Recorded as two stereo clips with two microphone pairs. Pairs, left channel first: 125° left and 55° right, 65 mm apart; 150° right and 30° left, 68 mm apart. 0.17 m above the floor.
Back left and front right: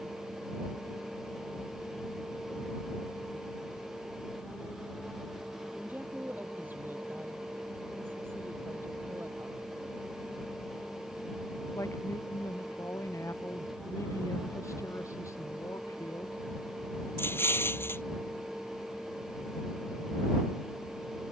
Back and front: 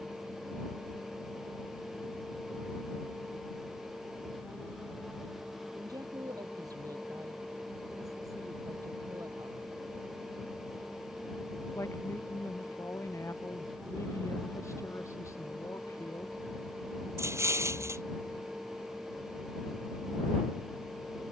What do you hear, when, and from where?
5.7 s a woman speaking: 10° left; by 9.7 s 5° right
11.8 s a woman speaking: 165° left
17.2 s an explosion: 70° left